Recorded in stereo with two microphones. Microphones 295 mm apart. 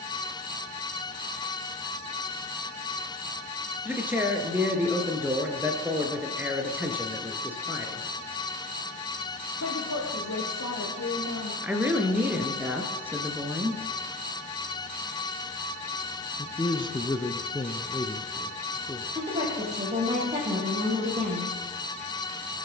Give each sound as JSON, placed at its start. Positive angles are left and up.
{"t": 3.9, "sound": "a man speaking", "side_deg": -5, "distance_m": 2.0}
{"t": 9.6, "sound": "a woman speaking", "side_deg": 60, "distance_m": 4.0}
{"t": 11.6, "sound": "a woman speaking", "side_deg": -5, "distance_m": 1.9}
{"t": 16.4, "sound": "a man speaking", "side_deg": 15, "distance_m": 1.1}
{"t": 19.1, "sound": "a woman speaking", "side_deg": -20, "distance_m": 7.0}